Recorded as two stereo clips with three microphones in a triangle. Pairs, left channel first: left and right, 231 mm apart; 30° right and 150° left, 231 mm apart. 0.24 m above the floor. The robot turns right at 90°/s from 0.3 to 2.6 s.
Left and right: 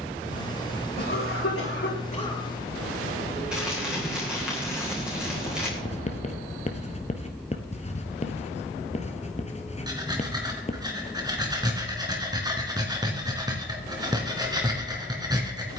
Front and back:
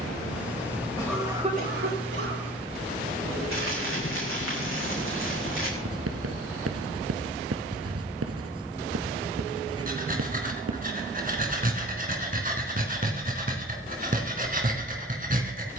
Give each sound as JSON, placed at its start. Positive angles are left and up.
{"t": 1.0, "sound": "a cough", "azimuth_deg": 40, "distance_m": 5.5}
{"t": 3.5, "sound": "crumpling", "azimuth_deg": -5, "distance_m": 5.0}
{"t": 5.8, "sound": "writing", "azimuth_deg": 150, "distance_m": 1.6}
{"t": 9.9, "sound": "breathing", "azimuth_deg": -160, "distance_m": 3.0}